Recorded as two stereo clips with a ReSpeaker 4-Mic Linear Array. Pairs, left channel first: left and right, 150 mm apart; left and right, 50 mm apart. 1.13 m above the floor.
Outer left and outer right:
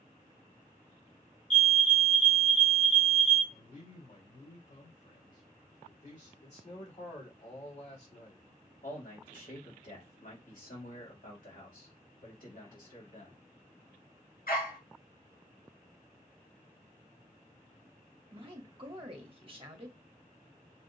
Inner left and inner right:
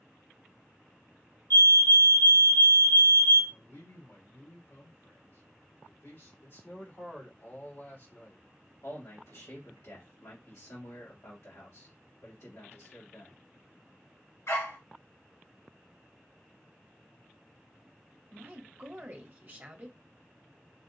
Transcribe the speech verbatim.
I'm leaving my newly found friends. It snowed hard all last night. All night, the shape of death might be somewhere about the house, but it did not disturb them. My glory, he shouted.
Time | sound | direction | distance
1.5 | a fire alarm | 55° left (ahead or behind) | 2.5 m
3.5 | a man speaking | 55° left (ahead or behind) | 3.5 m
6.4 | a man speaking | 45° left (ahead or behind) | 3 m
8.8 | a man speaking | 65° left (ahead or behind) | 2.5 m
14.5 | a dog barking | 75° left (ahead or behind) | 1.9 m
18.3 | a woman speaking | 35° right (ahead or behind) | 1.4 m